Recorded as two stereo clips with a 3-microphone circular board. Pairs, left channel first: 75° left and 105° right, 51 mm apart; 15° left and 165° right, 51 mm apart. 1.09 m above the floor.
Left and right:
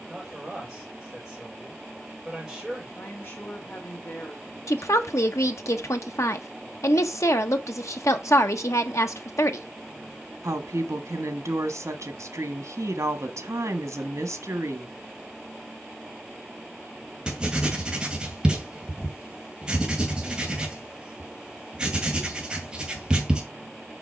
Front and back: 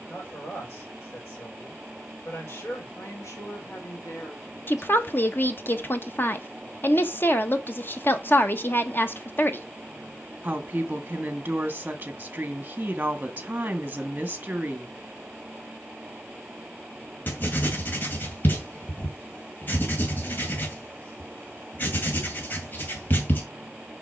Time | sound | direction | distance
0.1 | a man speaking | 25° right | 5.5 m
3.0 | a woman speaking | 30° left | 3 m
4.7 | a woman speaking | 65° left | 1.1 m
10.4 | a woman speaking | 105° right | 1.5 m
17.3 | writing | 35° right | 2 m